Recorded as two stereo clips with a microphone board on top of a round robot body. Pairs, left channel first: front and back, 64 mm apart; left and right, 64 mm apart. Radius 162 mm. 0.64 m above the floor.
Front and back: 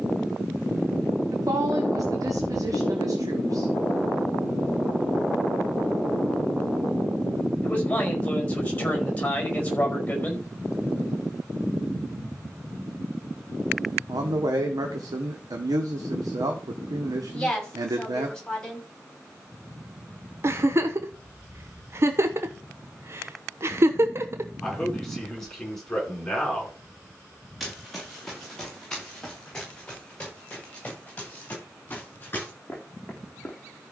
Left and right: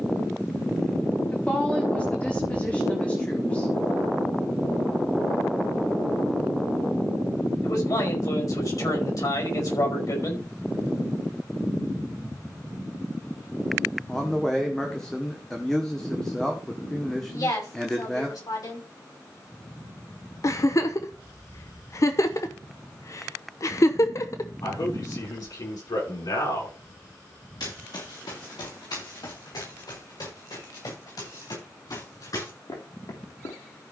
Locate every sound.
1.3 s a woman speaking: 160° left, 1.8 m
7.6 s a man speaking: 65° left, 5 m
14.1 s a man speaking: 175° left, 1.6 m
17.3 s a woman speaking: 75° left, 6 m
20.4 s a giggle: 130° left, 0.9 m
24.6 s a man speaking: 80° left, 9 m
27.6 s running footsteps: 90° left, 5.5 m; by 32.5 s 60° left, 7 m
32.7 s footsteps: 70° left, 2.5 m